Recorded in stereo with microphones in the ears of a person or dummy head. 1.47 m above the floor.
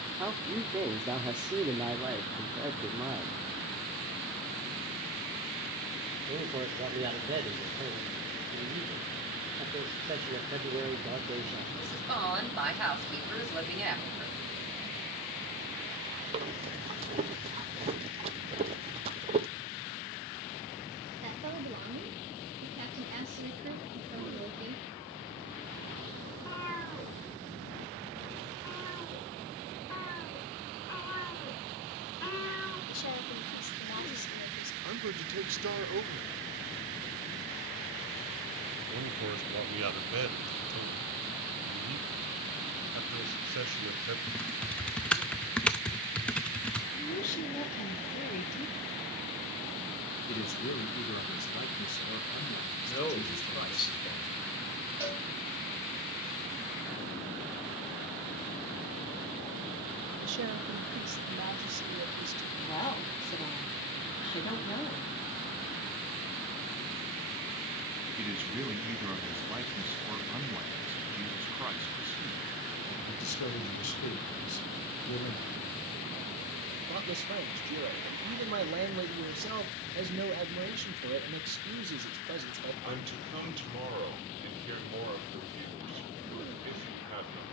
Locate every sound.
0.2 s a man speaking: 10° right (ahead or behind), 0.9 m
6.3 s a man speaking: 20° right (ahead or behind), 1.6 m
11.7 s a woman speaking: centre (ahead or behind), 7 m
16.3 s breathing: 35° right (ahead or behind), 0.9 m
21.2 s a woman speaking: 40° right (ahead or behind), 1.7 m
26.3 s a cat meowing: 20° left (ahead or behind), 2.5 m
32.9 s a woman speaking: 65° left (ahead or behind), 1.1 m
34.8 s a man speaking: 70° right (ahead or behind), 0.9 m
38.9 s a man speaking: 80° right, 1.3 m
44.3 s typing on a keyboard: 5° left (ahead or behind), 0.6 m
46.9 s a woman speaking: 45° left (ahead or behind), 1.5 m
50.3 s a man speaking: 65° left (ahead or behind), 2 m
52.9 s a man speaking: 30° left (ahead or behind), 4.5 m
55.0 s a cowbell: 10° right (ahead or behind), 6.5 m
60.2 s a woman speaking: 60° right (ahead or behind), 0.7 m
62.6 s a woman speaking: 25° left (ahead or behind), 2.5 m
68.2 s a man speaking: 10° right (ahead or behind), 1.4 m
73.0 s a man speaking: 80° left, 2 m
76.9 s a man speaking: 55° right (ahead or behind), 1.0 m
82.8 s a man speaking: 35° right (ahead or behind), 5 m